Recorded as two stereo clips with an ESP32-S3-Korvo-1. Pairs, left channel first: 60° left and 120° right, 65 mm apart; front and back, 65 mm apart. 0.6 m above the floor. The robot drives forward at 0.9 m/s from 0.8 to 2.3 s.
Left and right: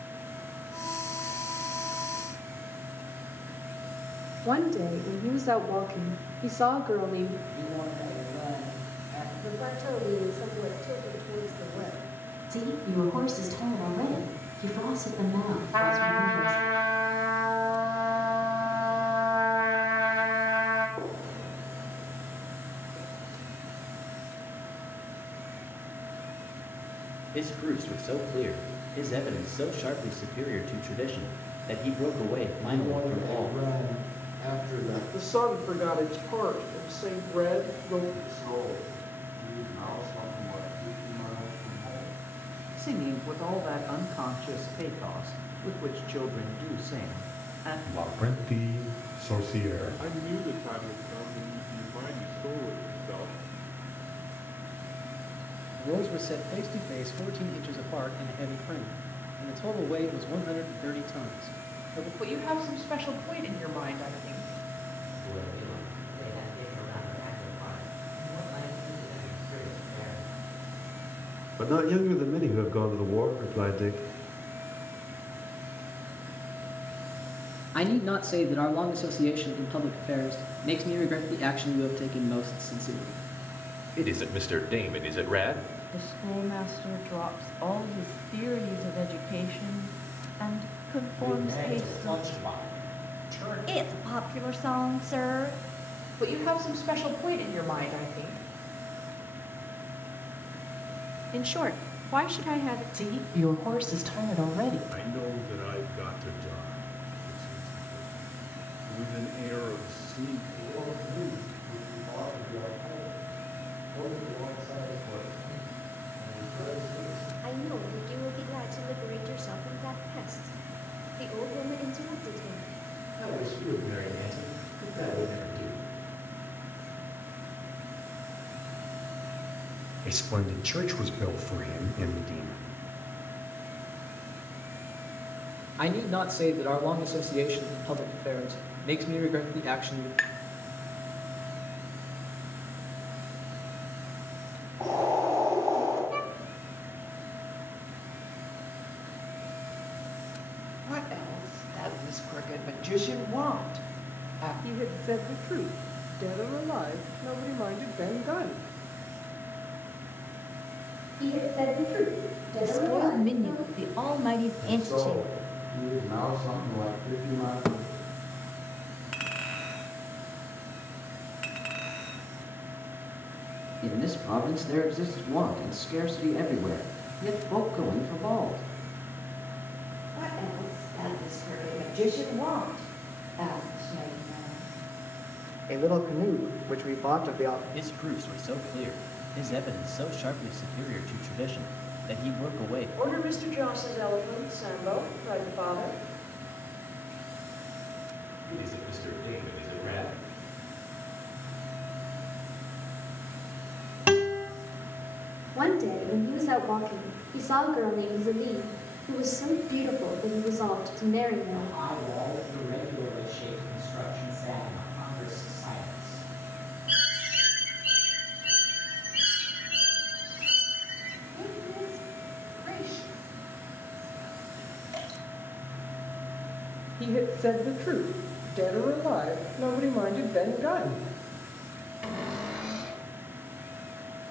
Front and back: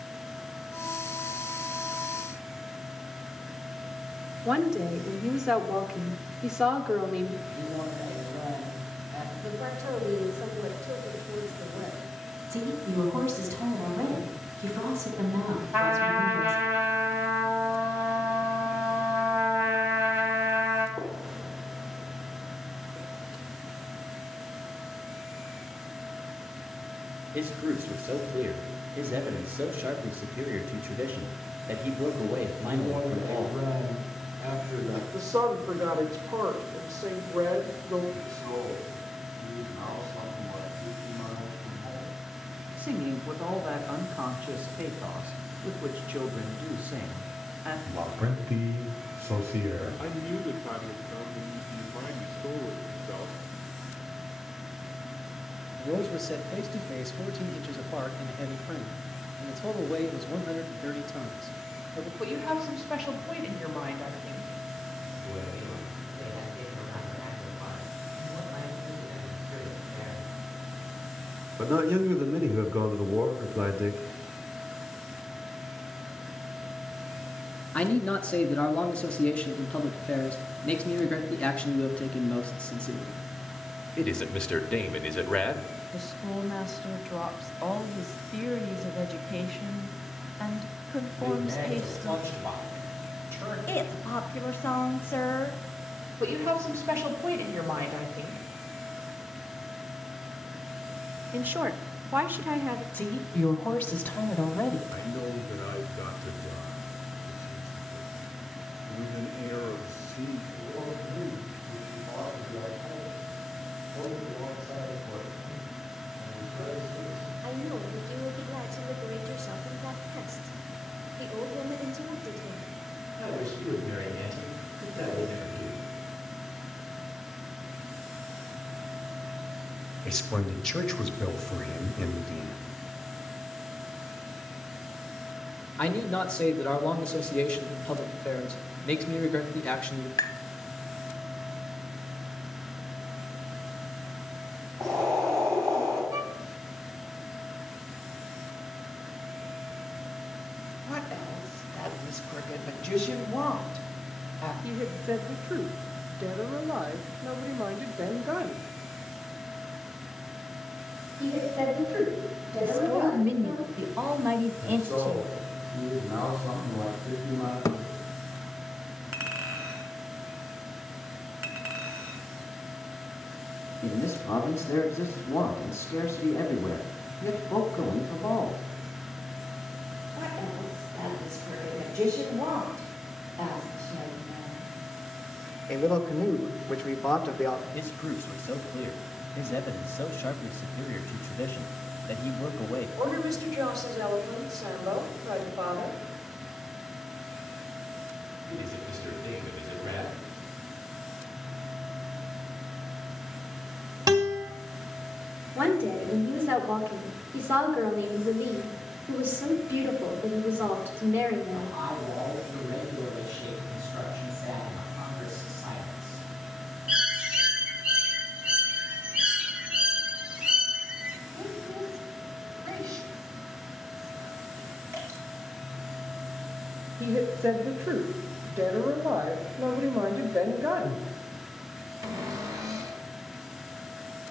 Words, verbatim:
One day, when he was out walking, he saw a girl named... You want to run. The front toe being somewhat tilted towards the left. See, your horse is tired already. He froths at the mouth. That's His proofs were so clear, his evidence so sharply superior to tradition, that he broke away finally from all. Run. After that, the sun forgot its part and sank red, broken soul. Singing with all that unconscious pathos with which children do sing. At L'apprenti sorcière. I knew the time would come when you'd be finally stole it yourself. The rows were set face to face, fourteen inches apart in a heavy frame, and the total weight was one hundred thirty tons. But you have some special point in your mind, I think. Well, you know, they had taken around an active part. What language is that? I'm sure it's there. But not younger than many who have gone to the war, replied Dick. I need not say that our long association in public affairs makes me regret the action you have taken most sincerely. It isn't Mister Damon, is it, Rad? The schoolmaster drops all his theories of education and conforms hastily. It's a popular song, sir. But you have some special point in your mind, I think. In short, why should I have it? See, your horse is tired already. I know that I've got to die, with an air of sea. Or you, which is possibly our culture. Both alongside of what I know that you will be glad to liberate yourself from that pest. The old woman interrupted him. I wish you would marry Auntie, but that would never do. A splendid church was built for him in Medina. I need not say that our long association in public affairs makes me regret the action you... What else does this crooked magician want? After he had said the truth, dead or alive, nobody minded Ben Gunn. He had said the truth. The spoiled minion of the Almighty's antechamber. He is now something like fifty miles away. In this province there exists want and scarcity everywhere, yet folk going for balls. What else does this crooked magician want? Asked the Shaggy Man. A little canoe, which we bought of the... His proofs were so clear, his evidence so sharply superior to tradition, that he broke away. Order Mister Joss's elephant, Sambo, cried the father. It isn't Mister Damon, is it, Rad? One day, when he was out walking, he saw a girl named Zalee, who was so beautiful that he resolved to marry her. I wall, irregularly shaped construction sat in a ponderous silence. He had said the truth. Dead or alive, nobody minded Ben Gunn.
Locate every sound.
4.5 s a woman speaking: 100° right, 1.2 m
7.5 s a man speaking: 145° right, 4 m
9.4 s a woman speaking: 155° right, 2.5 m
12.5 s a woman speaking: 135° right, 3.5 m
15.7 s a trumpet: 120° right, 2 m
21.0 s a gunshot: 95° right, 1.9 m
27.3 s a man speaking: 130° left, 1.7 m
32.6 s a man speaking: 130° right, 2.5 m
35.1 s a woman speaking: 170° left, 1.2 m
38.1 s a man speaking: 155° right, 3.5 m
42.8 s a man speaking: 130° right, 0.9 m
47.9 s a man speaking: 150° left, 1.0 m
50.0 s a man speaking: 80° right, 0.9 m
55.8 s a man speaking: 80° left, 0.6 m
62.2 s a woman speaking: 100° right, 1.2 m
65.2 s a man speaking: 125° right, 5.5 m
71.6 s a man speaking: 170° right, 0.9 m
77.7 s a man speaking: 30° left, 0.9 m
84.0 s a man speaking: 70° right, 0.7 m
85.9 s a woman speaking: 90° left, 0.6 m
91.2 s a man speaking: 130° right, 3.5 m
93.7 s a woman speaking: 40° right, 0.8 m
96.2 s a woman speaking: 155° right, 2 m
101.3 s a woman speaking: 175° right, 0.6 m
102.9 s a woman speaking: 55° right, 1.0 m
104.9 s a man speaking: 30° right, 1.4 m
110.5 s a man speaking: 110° right, 3.5 m
117.4 s a woman speaking: 170° left, 1.6 m
123.2 s a man speaking: 150° right, 5 m
130.1 s a man speaking: 65° right, 1.0 m
135.8 s a man speaking: 65° right, 1.0 m
140.2 s tapping: 20° right, 0.7 m
144.8 s boiling: 150° right, 4 m
146.1 s a violin: 175° left, 0.8 m
150.9 s a woman speaking: 70° right, 1.2 m
154.6 s a woman speaking: 130° right, 0.7 m
161.2 s a woman speaking: 110° right, 3.5 m
162.6 s a woman speaking: 165° left, 1.1 m
164.6 s a man speaking: 105° right, 2.5 m
167.7 s a thud: 30° right, 0.6 m
169.1 s a clink: 145° left, 1.2 m
173.8 s a man speaking: 40° right, 1.4 m
180.2 s a woman speaking: 165° right, 2.5 m
185.7 s a man speaking: 75° right, 1.0 m
187.7 s a man speaking: 30° right, 0.7 m
193.0 s a woman speaking: 175° right, 2.5 m
198.5 s a man speaking: 155° right, 4.5 m
204.1 s a guitar: 175° left, 1.0 m
205.6 s a woman speaking: 125° right, 2 m
211.5 s a man speaking: 135° right, 4.5 m
216.9 s a bird: 130° right, 0.7 m
221.3 s a woman speaking: 165° right, 3 m
224.9 s dripping: 130° right, 5 m
227.0 s a woman speaking: 160° left, 1.1 m
232.0 s a cupboard door: 165° left, 1.5 m